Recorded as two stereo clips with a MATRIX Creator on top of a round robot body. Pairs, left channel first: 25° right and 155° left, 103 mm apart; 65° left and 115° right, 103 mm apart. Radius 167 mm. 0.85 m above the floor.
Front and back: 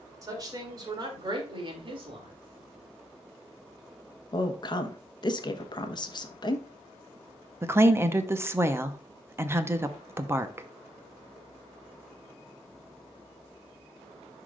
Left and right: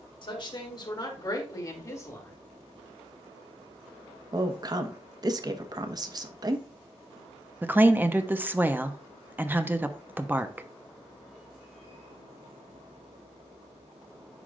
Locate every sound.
0.2 s a woman speaking: 105° left, 2.5 m; by 2.3 s 130° left, 2.5 m
4.3 s a woman speaking: 65° right, 1.1 m
7.6 s a woman speaking: 165° right, 0.9 m